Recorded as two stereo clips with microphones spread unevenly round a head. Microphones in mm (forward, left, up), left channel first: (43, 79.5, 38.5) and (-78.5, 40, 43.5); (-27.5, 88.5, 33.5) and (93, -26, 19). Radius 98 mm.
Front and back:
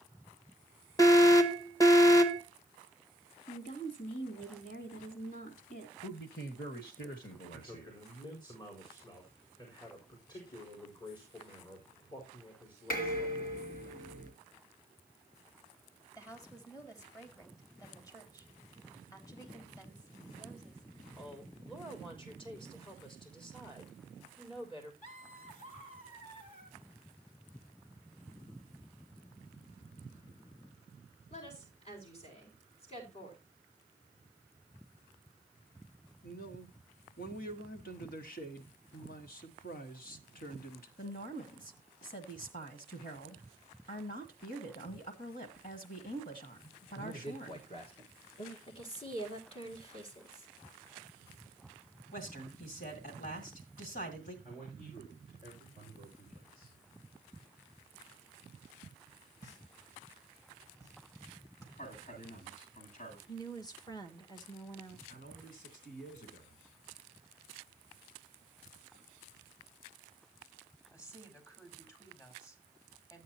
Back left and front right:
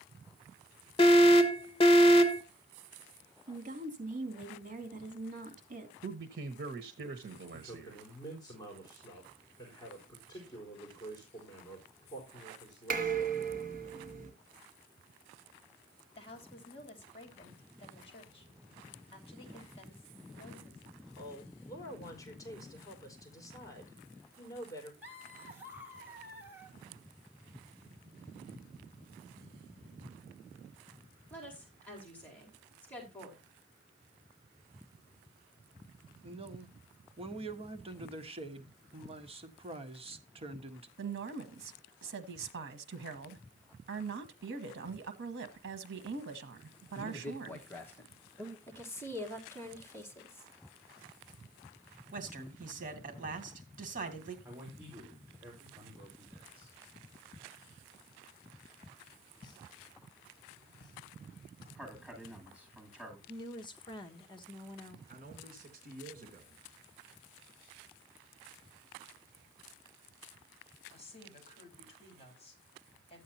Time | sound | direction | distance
1.0 | an alarm | 80° left | 1.7 m
3.5 | a woman speaking | 5° right | 3 m
6.0 | a man speaking | 15° right | 1.3 m
7.5 | a man speaking | 70° left | 4 m
12.9 | dishes clattering | 5° right | 3 m
16.1 | a woman speaking | 80° left | 3.5 m
21.2 | a woman speaking | 65° left | 4.5 m
25.0 | laughter | 35° left | 6 m
31.3 | a woman speaking | 55° left | 4.5 m
36.2 | a man speaking | 15° left | 1.4 m
41.0 | a woman speaking | 25° right | 1.2 m
47.0 | a man speaking | 60° left | 1.3 m
48.7 | a woman speaking | 60° left | 3.5 m
52.1 | a man speaking | 5° right | 2.5 m
54.5 | a man speaking | 35° left | 5 m
59.4 | a pop | 80° left | 3 m
61.8 | a man speaking | 40° left | 10 m
63.3 | a woman speaking | 75° left | 1.5 m
65.1 | a man speaking | 5° right | 3 m
70.9 | a woman speaking | 85° left | 4 m